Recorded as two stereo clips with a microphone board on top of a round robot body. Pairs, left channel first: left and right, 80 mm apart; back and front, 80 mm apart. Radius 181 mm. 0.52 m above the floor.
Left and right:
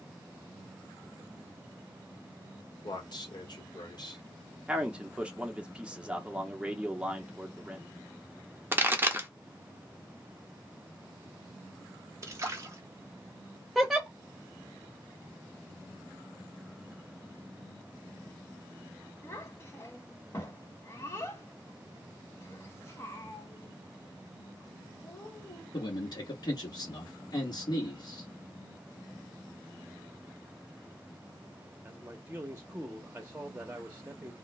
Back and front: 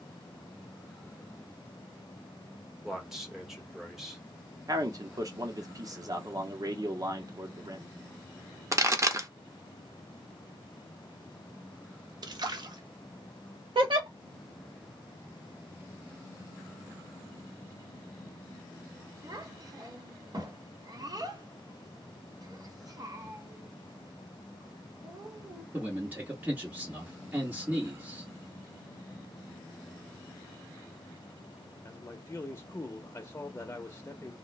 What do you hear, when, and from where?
2.8 s a man speaking: 85° left, 1.4 m
4.7 s a man speaking: 15° right, 0.9 m
8.7 s a pop: 35° right, 1.0 m
12.2 s a splash: 35° right, 0.6 m
13.8 s a giggle: straight ahead, 0.8 m
19.2 s a child speaking: 35° left, 1.6 m
25.7 s a man speaking: 65° left, 1.3 m
31.9 s a man speaking: 140° right, 0.8 m